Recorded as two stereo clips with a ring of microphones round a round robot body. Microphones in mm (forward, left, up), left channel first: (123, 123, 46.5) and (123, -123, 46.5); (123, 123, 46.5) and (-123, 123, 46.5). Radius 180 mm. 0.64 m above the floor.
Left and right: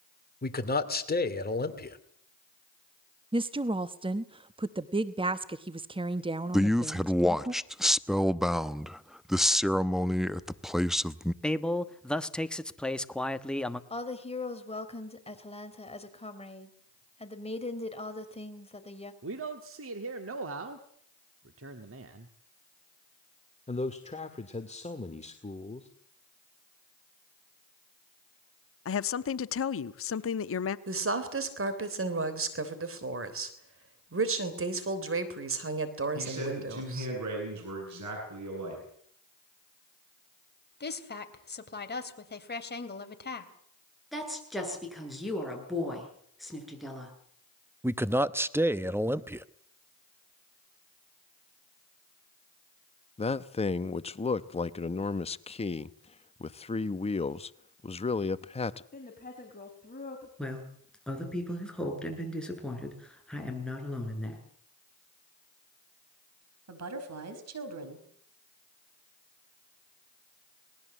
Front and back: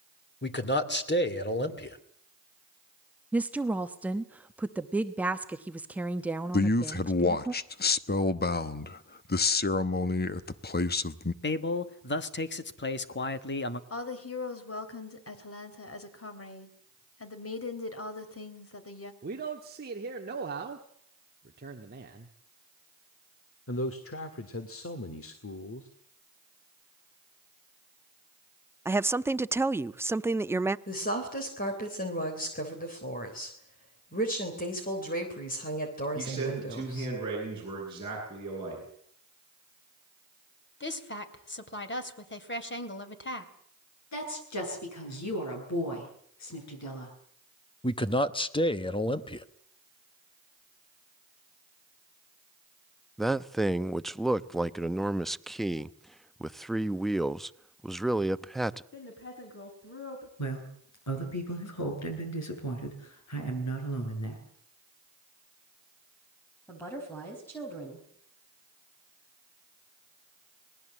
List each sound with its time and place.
0.4 s a man speaking: 40° left, 3 m
3.3 s a woman speaking: 105° right, 0.9 m
6.5 s a man speaking: 5° right, 1.0 m
11.4 s a man speaking: 5° left, 1.5 m
13.9 s a woman speaking: 25° left, 4 m
19.2 s a man speaking: 125° right, 1.3 m
23.7 s a man speaking: 25° left, 1.9 m
28.9 s a woman speaking: 100° left, 0.9 m
30.9 s a woman speaking: 65° right, 3.5 m
36.1 s a man speaking: 105° right, 10 m
40.8 s a woman speaking: 40° left, 3 m
44.1 s a woman speaking: straight ahead, 10 m
47.8 s a man speaking: 25° right, 0.9 m
53.2 s a man speaking: 90° left, 0.8 m
58.9 s a woman speaking: 35° left, 4 m
60.4 s a man speaking: 5° left, 8.5 m
66.7 s a woman speaking: 85° right, 4.5 m